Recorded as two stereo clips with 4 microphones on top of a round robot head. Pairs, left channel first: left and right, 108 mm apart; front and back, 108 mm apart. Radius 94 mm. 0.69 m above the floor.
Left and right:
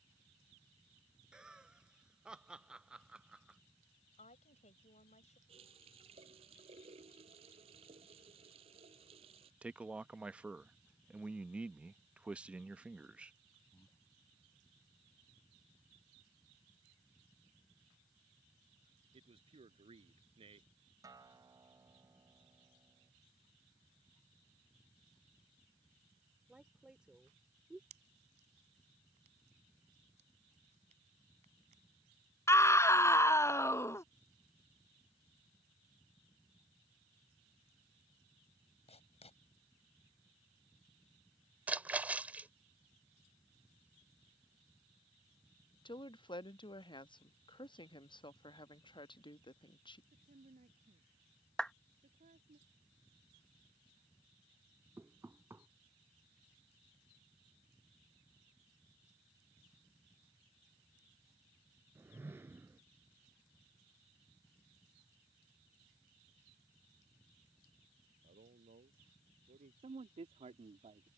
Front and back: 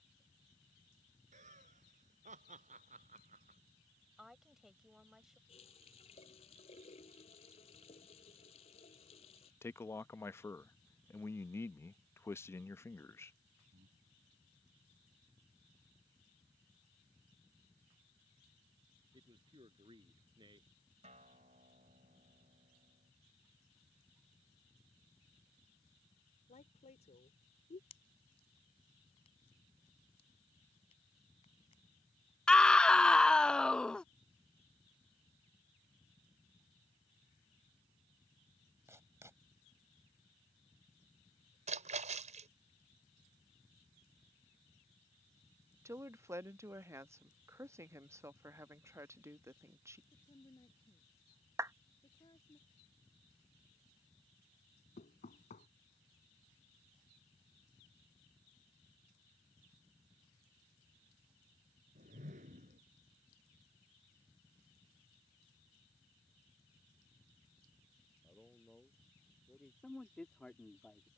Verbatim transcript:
I can take you on my shoulder. Take a lock of my fur, and when you need me, twist it in your fingers. It was pure greed, nay. Like Plato, ow! Dillard fled into a hansom, cursing himself for having tried to do the thing cheap. I don't know. What is somewhat disheartened by the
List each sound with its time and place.
1.3 s laughter: 170° right
4.2 s a woman speaking: 95° left
5.5 s a running tap: 45° right
9.6 s a man speaking: 25° right
13.7 s breathing: 160° left
19.1 s a man speaking: 125° right
21.0 s a guitar: 145° right
26.5 s a woman speaking: 5° right
27.9 s a pop: 50° right
32.5 s a scream: 70° left
38.9 s writing: 115° left
41.7 s a splash: 165° right
45.9 s a woman speaking: 120° left
50.1 s a woman speaking: 65° right
51.6 s a clap: 165° left
55.0 s knocking: 15° right
62.0 s a whoosh: 160° right
68.2 s a man speaking: 85° right
69.8 s a man speaking: 85° right